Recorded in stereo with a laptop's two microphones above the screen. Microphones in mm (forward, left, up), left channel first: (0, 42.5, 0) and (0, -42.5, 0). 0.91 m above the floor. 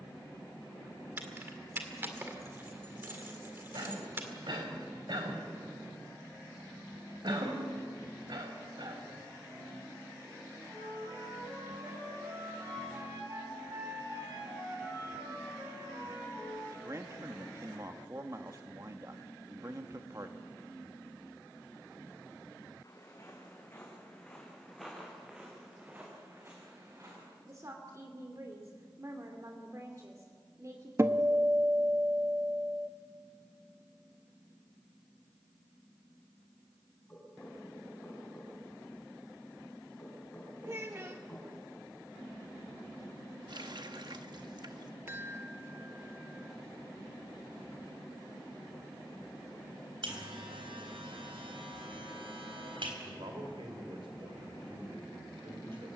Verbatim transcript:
Grant tournament can walk four miles from Wyandotte and bring him to the party. The soft evening breeze murmured among the branches, making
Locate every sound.
1.2 s keys jangling: 25° right (ahead or behind), 1.9 m
3.7 s a cough: 60° right (ahead or behind), 5 m
10.7 s a flute: 35° right (ahead or behind), 6.5 m
16.7 s a man speaking: 40° right (ahead or behind), 1.9 m
22.8 s footsteps: 40° left (ahead or behind), 5 m; by 27.4 s 40° right (ahead or behind), 5.5 m
27.5 s a woman speaking: 40° right (ahead or behind), 2.5 m
31.0 s a guitar: 35° right (ahead or behind), 0.7 m
37.1 s knocking: 15° left (ahead or behind), 6.5 m
40.6 s a child speaking: 30° right (ahead or behind), 0.6 m
43.5 s a running tap: 60° right (ahead or behind), 0.7 m
45.1 s a chime: 25° right (ahead or behind), 1.0 m
50.0 s a buzzer: 85° right, 4 m
53.0 s a man speaking: 80° right, 4 m